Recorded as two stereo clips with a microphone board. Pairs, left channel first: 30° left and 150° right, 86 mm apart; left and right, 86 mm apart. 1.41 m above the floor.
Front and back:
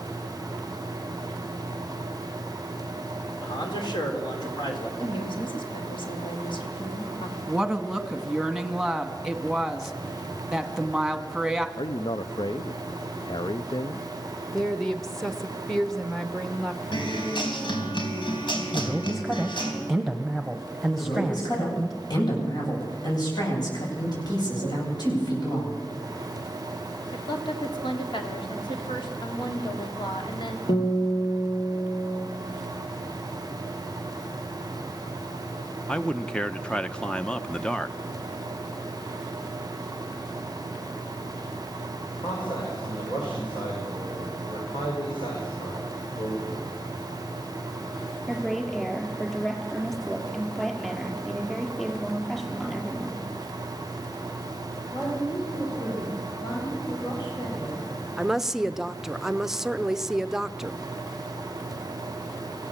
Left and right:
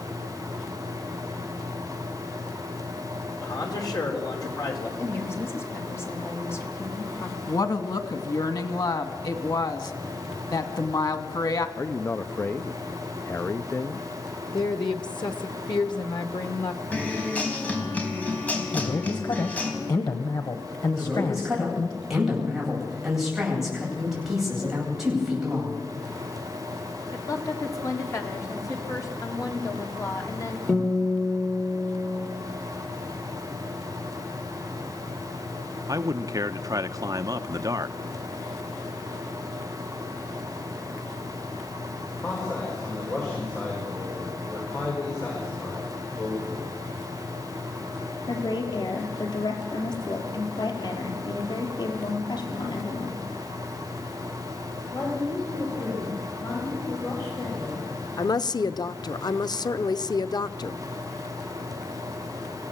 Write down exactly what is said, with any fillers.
Odds are sure to launch a prize weapon. What a look of yearning love it was that the mild Freya... Are you not afraid of Harry, then? They're the obsessive fears in my brain left. The rope is cut up and unraveled, and the strands cut up and unraveled, and the strands cut into pieces about two feet long. It fluffed up its splendid feathers and stood first on one double claw, and then... I wouldn't care to try to climb up in the dark. Cossacks on the Russian side were highly satisfied. Her grave air, her direct, earnest look, and quiet manner gave a very favorable impression on everyone. I must see a doctor. I must certainly see a doctor.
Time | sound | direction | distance
3.4 | a man speaking | 55° left | 4 m
5.0 | a woman speaking | 30° left | 3 m
7.5 | a woman speaking | 125° left | 1.6 m
11.8 | a man speaking | 30° left | 0.5 m
14.5 | a woman speaking | 115° left | 0.9 m
16.9 | a guitar | 20° left | 4 m
18.7 | a man speaking | 125° left | 1.2 m
20.9 | a man speaking | 5° right | 9 m
27.1 | a woman speaking | 40° left | 3 m
30.7 | a guitar | 15° left | 3.5 m
35.9 | a man speaking | 50° right | 0.8 m
42.1 | a man speaking | 40° left | 6 m
48.3 | a woman speaking | 115° left | 4 m
54.9 | a woman speaking | 55° left | 6.5 m
58.2 | a woman speaking | 125° left | 0.6 m